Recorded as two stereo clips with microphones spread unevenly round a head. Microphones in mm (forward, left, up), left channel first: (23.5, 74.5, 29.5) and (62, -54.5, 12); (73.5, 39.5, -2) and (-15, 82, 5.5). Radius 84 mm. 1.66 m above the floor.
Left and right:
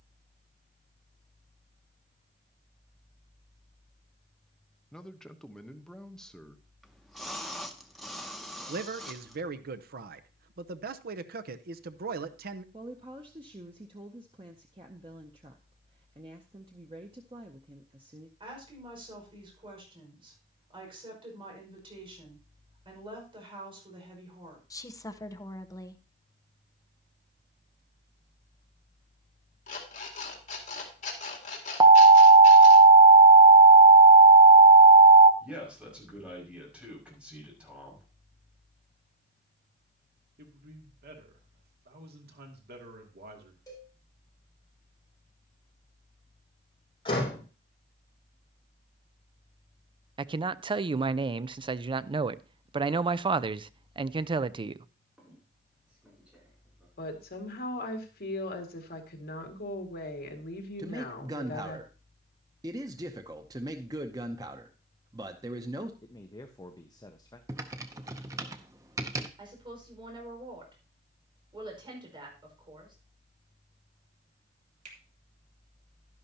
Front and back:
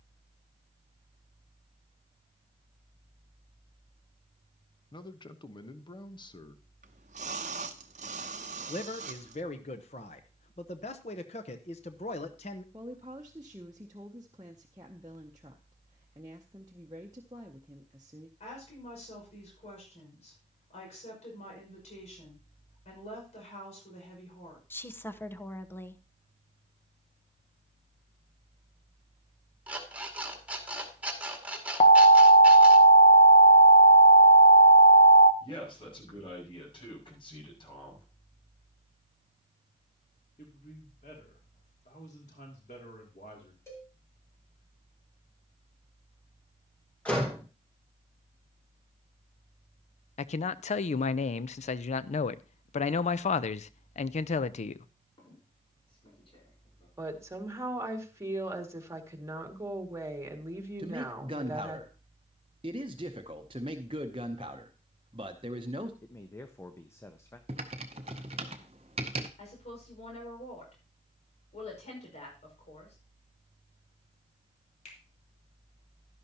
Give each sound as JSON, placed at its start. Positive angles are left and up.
{"t": 4.9, "sound": "a man speaking", "azimuth_deg": 20, "distance_m": 1.1}
{"t": 6.8, "sound": "a splash", "azimuth_deg": -165, "distance_m": 0.6}
{"t": 8.7, "sound": "a man speaking", "azimuth_deg": -65, "distance_m": 0.7}
{"t": 12.7, "sound": "a woman speaking", "azimuth_deg": -140, "distance_m": 0.6}
{"t": 18.4, "sound": "a woman speaking", "azimuth_deg": -20, "distance_m": 5.5}
{"t": 24.7, "sound": "a woman speaking", "azimuth_deg": 45, "distance_m": 0.9}
{"t": 29.7, "sound": "an alarm clock", "azimuth_deg": 80, "distance_m": 2.5}
{"t": 31.8, "sound": "an alarm", "azimuth_deg": -15, "distance_m": 1.1}
{"t": 35.4, "sound": "a man speaking", "azimuth_deg": 10, "distance_m": 6.0}
{"t": 40.4, "sound": "a man speaking", "azimuth_deg": -65, "distance_m": 2.5}
{"t": 43.7, "sound": "a cowbell", "azimuth_deg": 40, "distance_m": 6.0}
{"t": 47.0, "sound": "a door slam", "azimuth_deg": 50, "distance_m": 5.0}
{"t": 50.2, "sound": "a man speaking", "azimuth_deg": -15, "distance_m": 0.5}
{"t": 55.2, "sound": "a squeak", "azimuth_deg": 10, "distance_m": 6.0}
{"t": 57.0, "sound": "a woman speaking", "azimuth_deg": 95, "distance_m": 2.0}
{"t": 60.8, "sound": "a man speaking", "azimuth_deg": -145, "distance_m": 0.6}
{"t": 66.0, "sound": "a man speaking", "azimuth_deg": 40, "distance_m": 0.9}
{"t": 67.5, "sound": "typing on a keyboard", "azimuth_deg": -150, "distance_m": 0.5}
{"t": 69.4, "sound": "a woman speaking", "azimuth_deg": -20, "distance_m": 5.0}
{"t": 74.8, "sound": "a finger snap", "azimuth_deg": -40, "distance_m": 3.0}